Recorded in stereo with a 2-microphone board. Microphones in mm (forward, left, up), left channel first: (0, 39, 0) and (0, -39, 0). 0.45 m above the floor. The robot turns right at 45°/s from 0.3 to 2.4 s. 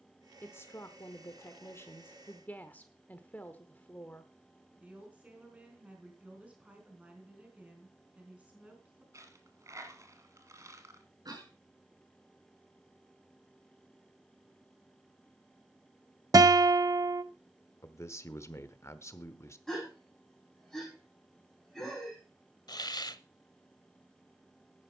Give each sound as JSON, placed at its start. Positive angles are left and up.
{"t": 0.4, "sound": "a woman speaking", "azimuth_deg": 50, "distance_m": 1.0}
{"t": 4.8, "sound": "a woman speaking", "side_deg": -20, "distance_m": 4.5}
{"t": 9.1, "sound": "a dropped coin", "side_deg": -40, "distance_m": 1.4}
{"t": 11.2, "sound": "a cough", "side_deg": -55, "distance_m": 5.0}
{"t": 16.3, "sound": "a guitar", "side_deg": -50, "distance_m": 0.6}
{"t": 17.8, "sound": "a man speaking", "side_deg": 35, "distance_m": 0.9}
{"t": 19.7, "sound": "a gasp", "side_deg": 5, "distance_m": 6.0}
{"t": 22.7, "sound": "a hiss", "side_deg": 60, "distance_m": 0.5}